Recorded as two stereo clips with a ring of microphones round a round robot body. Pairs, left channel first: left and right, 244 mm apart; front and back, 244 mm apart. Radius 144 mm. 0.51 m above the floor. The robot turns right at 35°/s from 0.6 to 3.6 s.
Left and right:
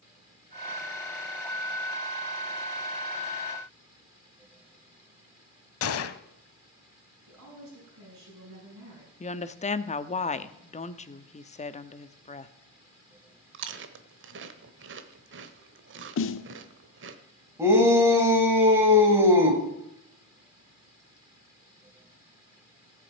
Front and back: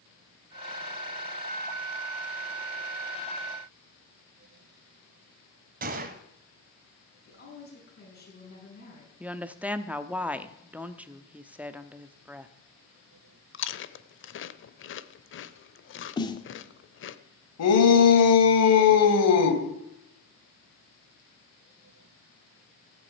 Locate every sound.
5.8 s a gunshot: 120° left, 0.9 m
7.2 s a woman speaking: 50° right, 7 m
9.2 s a woman speaking: 100° left, 0.8 m
13.5 s chewing: 40° right, 0.9 m
16.2 s a snare drum: 70° left, 0.8 m
17.6 s a shout: 10° right, 3 m